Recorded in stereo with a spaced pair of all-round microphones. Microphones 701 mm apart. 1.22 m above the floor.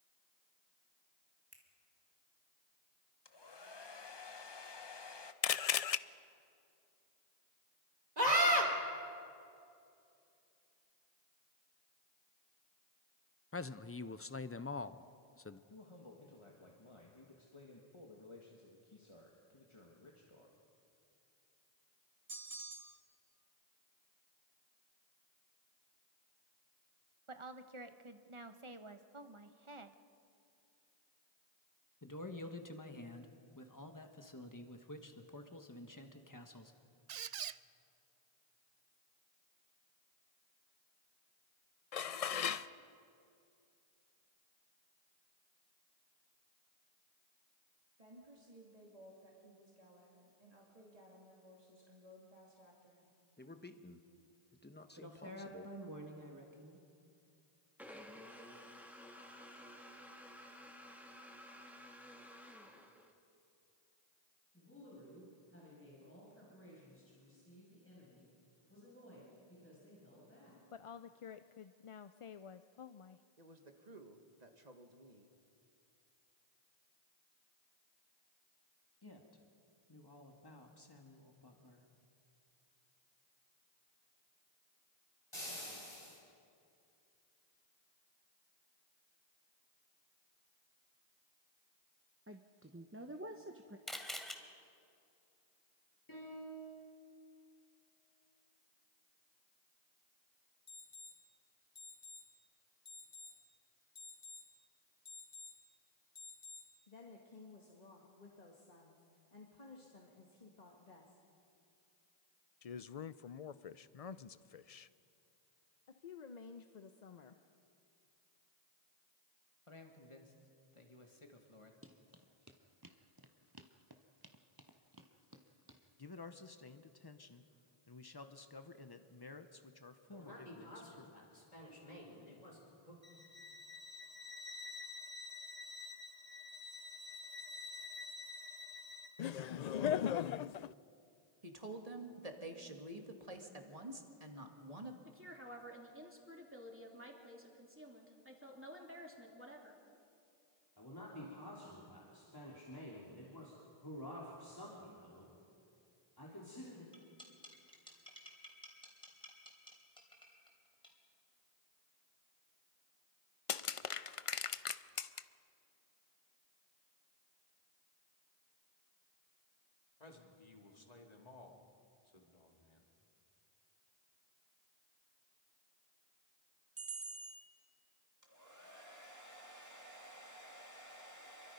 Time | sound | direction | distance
1.5 | a finger snap | 35° right (ahead or behind) | 2.5 m
3.2 | a hair dryer | 40° left (ahead or behind) | 0.9 m
5.4 | a camera shutter | 60° left (ahead or behind) | 0.6 m
8.2 | a scream | 75° right (ahead or behind) | 4 m
13.5 | a man speaking | 20° left (ahead or behind) | 0.5 m
15.7 | a man speaking | 45° left (ahead or behind) | 2.0 m
22.3 | a bell | 55° right (ahead or behind) | 1.3 m
27.3 | a woman speaking | 45° right (ahead or behind) | 1.1 m
32.0 | a man speaking | 30° left (ahead or behind) | 1.3 m
37.1 | a squeak | 70° right (ahead or behind) | 0.6 m
41.9 | dishes clattering | 60° left (ahead or behind) | 0.6 m
48.0 | a woman speaking | 60° right (ahead or behind) | 2.5 m
53.4 | a man speaking | 15° left (ahead or behind) | 1.1 m
55.0 | a woman speaking | 25° right (ahead or behind) | 1.7 m
57.8 | a blender | centre (ahead or behind) | 1.8 m
64.5 | a woman speaking | 20° left (ahead or behind) | 7 m
70.7 | a woman speaking | 50° left (ahead or behind) | 0.6 m
73.4 | a man speaking | 75° right (ahead or behind) | 1.8 m
79.0 | a woman speaking | 35° left (ahead or behind) | 1.7 m
85.3 | frying | 45° left (ahead or behind) | 7 m
92.3 | a woman speaking | 20° right (ahead or behind) | 0.9 m
93.9 | a camera shutter | centre (ahead or behind) | 2.0 m
96.1 | a piano | 30° left (ahead or behind) | 8 m
100.7 | an alarm | 85° left | 6 m
106.9 | a woman speaking | 75° left (ahead or behind) | 2 m
112.6 | a man speaking | 60° left (ahead or behind) | 0.7 m
115.9 | a woman speaking | 75° left (ahead or behind) | 0.9 m
119.7 | a man speaking | 45° left (ahead or behind) | 1.9 m
121.8 | running footsteps | 20° right (ahead or behind) | 1.9 m
126.0 | a man speaking | 35° left (ahead or behind) | 0.9 m
130.1 | a man speaking | 65° left (ahead or behind) | 5.5 m
133.0 | a violin | 50° right (ahead or behind) | 2.5 m
139.2 | laughter | 70° left (ahead or behind) | 0.6 m
141.4 | a woman speaking | 60° right (ahead or behind) | 2 m
145.1 | a woman speaking | 20° right (ahead or behind) | 3 m
150.8 | a man speaking | 30° left (ahead or behind) | 3.5 m
156.9 | cutlery clinking | 5° left (ahead or behind) | 3.5 m
163.5 | crushing | 50° left (ahead or behind) | 0.6 m
170.0 | a man speaking | 75° left (ahead or behind) | 2.5 m
176.8 | a bell | 45° right (ahead or behind) | 1.5 m
178.2 | a hair dryer | 25° right (ahead or behind) | 2 m